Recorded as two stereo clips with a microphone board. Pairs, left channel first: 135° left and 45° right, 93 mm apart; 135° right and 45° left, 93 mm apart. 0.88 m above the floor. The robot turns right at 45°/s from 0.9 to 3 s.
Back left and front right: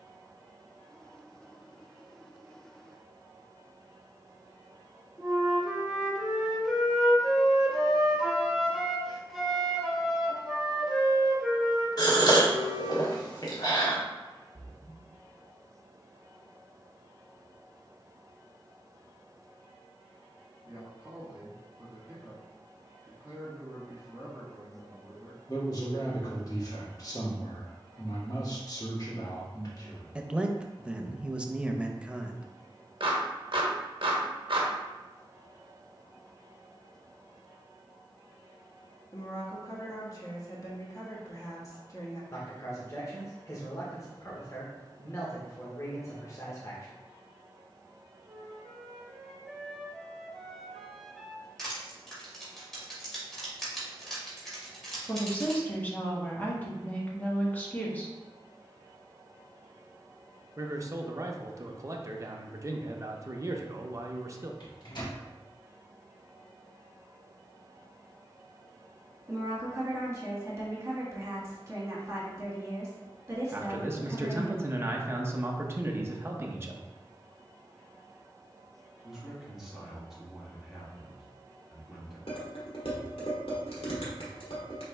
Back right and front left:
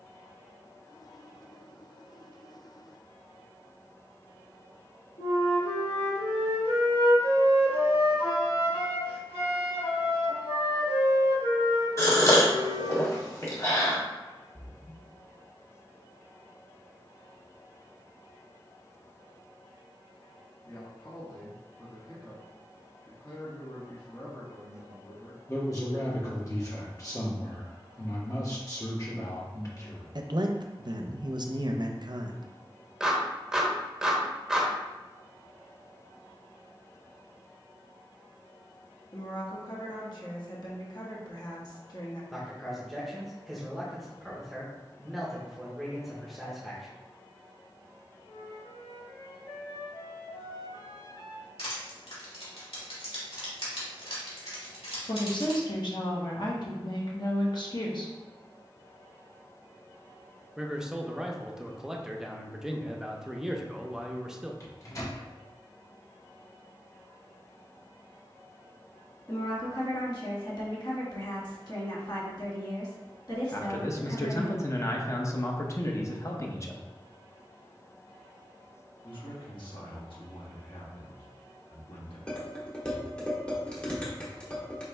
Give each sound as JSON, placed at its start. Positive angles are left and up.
{"t": 5.2, "sound": "a flute", "azimuth_deg": -135, "distance_m": 1.2}
{"t": 12.0, "sound": "a gasp", "azimuth_deg": 170, "distance_m": 1.5}
{"t": 14.5, "sound": "a splash", "azimuth_deg": -100, "distance_m": 0.9}
{"t": 20.6, "sound": "a man speaking", "azimuth_deg": -95, "distance_m": 1.6}
{"t": 25.5, "sound": "a man speaking", "azimuth_deg": 175, "distance_m": 1.7}
{"t": 30.1, "sound": "a man speaking", "azimuth_deg": 30, "distance_m": 0.5}
{"t": 33.0, "sound": "a clap", "azimuth_deg": -35, "distance_m": 0.9}
{"t": 39.1, "sound": "a woman speaking", "azimuth_deg": -175, "distance_m": 1.1}
{"t": 42.3, "sound": "a man speaking", "azimuth_deg": 135, "distance_m": 0.9}
{"t": 48.2, "sound": "a flute", "azimuth_deg": -140, "distance_m": 1.0}
{"t": 51.6, "sound": "crushing", "azimuth_deg": -140, "distance_m": 2.0}
{"t": 55.1, "sound": "a woman speaking", "azimuth_deg": -160, "distance_m": 1.3}
{"t": 60.6, "sound": "a man speaking", "azimuth_deg": -35, "distance_m": 0.6}
{"t": 64.6, "sound": "a microwave", "azimuth_deg": 170, "distance_m": 1.1}
{"t": 69.3, "sound": "a woman speaking", "azimuth_deg": -100, "distance_m": 1.7}
{"t": 73.5, "sound": "a man speaking", "azimuth_deg": -95, "distance_m": 0.7}
{"t": 79.0, "sound": "a man speaking", "azimuth_deg": -130, "distance_m": 1.9}
{"t": 82.3, "sound": "dishes clattering", "azimuth_deg": 145, "distance_m": 1.4}